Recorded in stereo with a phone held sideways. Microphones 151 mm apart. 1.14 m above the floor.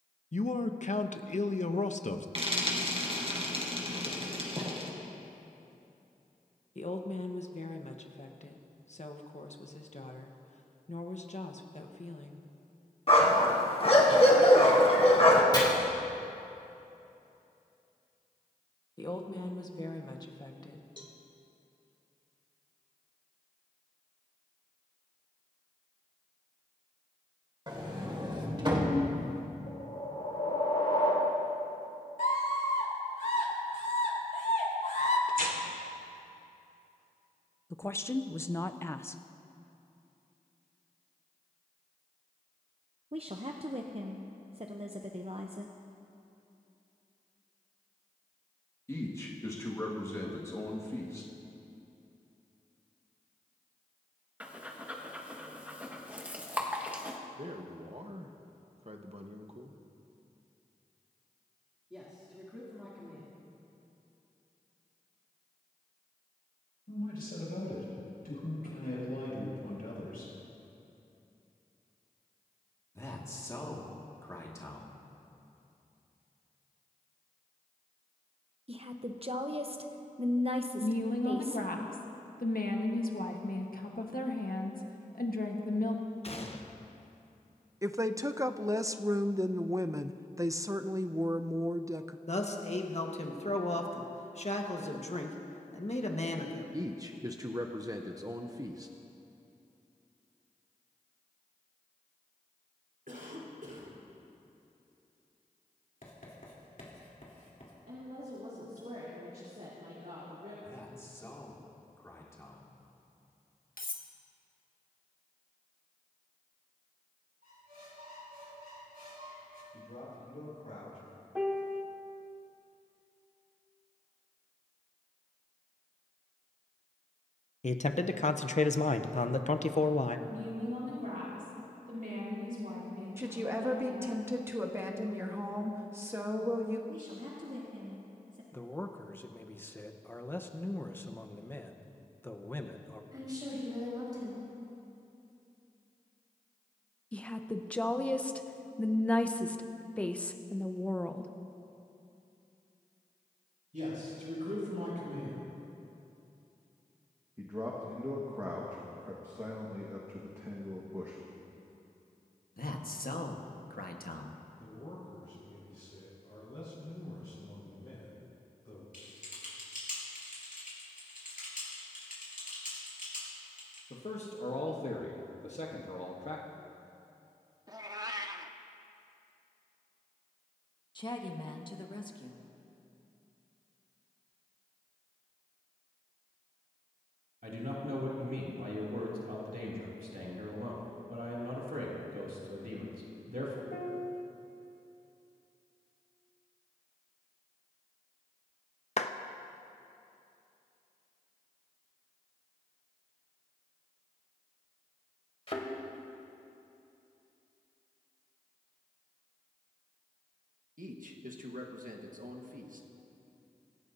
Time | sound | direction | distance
0.3 | a man speaking | 55° left (ahead or behind) | 0.7 m
2.4 | frying | 40° right (ahead or behind) | 2.5 m
6.8 | a woman speaking | 50° left (ahead or behind) | 1.1 m
13.1 | a dog barking | 45° left (ahead or behind) | 2 m
15.5 | chopping | 30° left (ahead or behind) | 3.5 m
19.0 | a woman speaking | 25° left (ahead or behind) | 1.4 m
21.0 | a cowbell | 30° right (ahead or behind) | 1.5 m
27.7 | a sliding door | 30° right (ahead or behind) | 2.0 m
29.7 | a whoosh | 70° left (ahead or behind) | 5.5 m
32.2 | a scream | 65° left (ahead or behind) | 4 m
35.3 | tearing paper | 70° right (ahead or behind) | 1.8 m
37.7 | a woman speaking | 20° left (ahead or behind) | 0.6 m
43.1 | a woman speaking | 40° right (ahead or behind) | 0.7 m
48.9 | a man speaking | 20° left (ahead or behind) | 1.6 m
54.4 | breathing | 10° right (ahead or behind) | 1.5 m
57.4 | a man speaking | 45° right (ahead or behind) | 1.0 m
61.9 | a man speaking | 5° right (ahead or behind) | 2.5 m
66.9 | a man speaking | 85° left | 6.5 m
73.0 | a man speaking | 20° left (ahead or behind) | 2.0 m
78.7 | a woman speaking | 40° right (ahead or behind) | 1.0 m
80.8 | a woman speaking | 80° left | 1.3 m
86.2 | a gunshot | 45° left (ahead or behind) | 1.0 m
87.8 | a woman speaking | 20° right (ahead or behind) | 0.5 m
92.3 | a man speaking | 50° left (ahead or behind) | 1.4 m
96.7 | a man speaking | 25° right (ahead or behind) | 0.6 m
103.1 | a cough | 65° right (ahead or behind) | 4 m
106.0 | writing | 65° left (ahead or behind) | 3.5 m
107.9 | a woman speaking | 75° right (ahead or behind) | 3 m
110.6 | a man speaking | 20° left (ahead or behind) | 3.5 m
113.8 | cutlery clinking | 75° left (ahead or behind) | 1.1 m
117.4 | a squeak | 80° right | 4 m
119.7 | a man speaking | 60° left (ahead or behind) | 6 m
121.3 | a piano | 10° right (ahead or behind) | 1.1 m
127.6 | a man speaking | 55° left (ahead or behind) | 0.7 m
130.3 | a woman speaking | 65° right (ahead or behind) | 4.5 m
133.2 | a woman speaking | 15° right (ahead or behind) | 1.3 m
136.9 | a woman speaking | 60° right (ahead or behind) | 2.5 m
138.5 | a man speaking | 15° left (ahead or behind) | 0.9 m
143.1 | a woman speaking | 25° right (ahead or behind) | 6.5 m
147.1 | a woman speaking | 10° left (ahead or behind) | 0.8 m
153.7 | a man speaking | 60° right (ahead or behind) | 6.5 m
157.4 | a man speaking | 20° right (ahead or behind) | 1.5 m
162.6 | a man speaking | 80° left | 1.4 m
164.6 | a man speaking | 40° left (ahead or behind) | 4.5 m
168.9 | typing on a keyboard | 60° left (ahead or behind) | 4.5 m
173.9 | a man speaking | 50° left (ahead or behind) | 1.2 m
177.7 | a cat meowing | 25° right (ahead or behind) | 0.6 m
180.9 | a woman speaking | 30° left (ahead or behind) | 1.4 m
187.4 | a man speaking | 75° right (ahead or behind) | 2.5 m
193.7 | a piano | 80° left | 1.1 m
199.0 | a clap | 50° left (ahead or behind) | 0.7 m
205.5 | a thud | 40° left (ahead or behind) | 2 m
210.8 | a man speaking | 65° right (ahead or behind) | 1.4 m